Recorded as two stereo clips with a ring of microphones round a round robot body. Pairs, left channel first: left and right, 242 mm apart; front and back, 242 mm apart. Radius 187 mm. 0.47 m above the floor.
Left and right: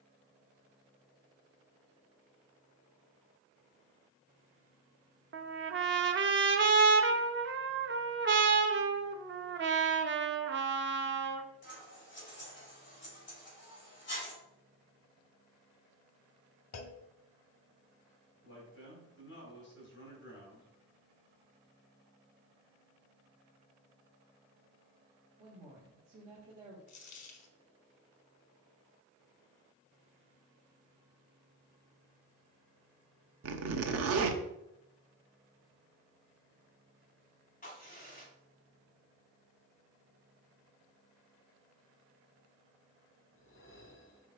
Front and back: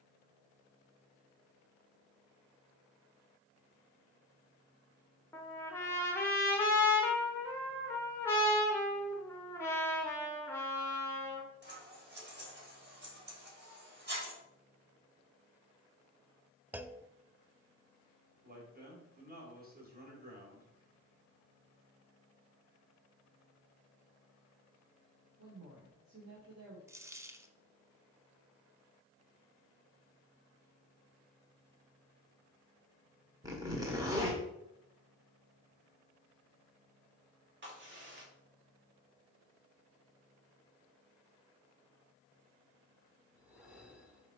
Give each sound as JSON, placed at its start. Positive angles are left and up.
{"t": 5.3, "sound": "a trumpet", "azimuth_deg": -75, "distance_m": 0.8}
{"t": 11.6, "sound": "scissors", "azimuth_deg": 140, "distance_m": 3.5}
{"t": 16.7, "sound": "a clunk", "azimuth_deg": 95, "distance_m": 0.6}
{"t": 18.4, "sound": "a man speaking", "azimuth_deg": 130, "distance_m": 3.0}
{"t": 25.4, "sound": "a woman speaking", "azimuth_deg": -145, "distance_m": 1.3}
{"t": 26.9, "sound": "a dropped coin", "azimuth_deg": 100, "distance_m": 0.6}
{"t": 33.4, "sound": "a zipper", "azimuth_deg": -105, "distance_m": 0.7}
{"t": 37.6, "sound": "a crack", "azimuth_deg": 150, "distance_m": 3.0}
{"t": 43.4, "sound": "a whoosh", "azimuth_deg": 95, "distance_m": 2.0}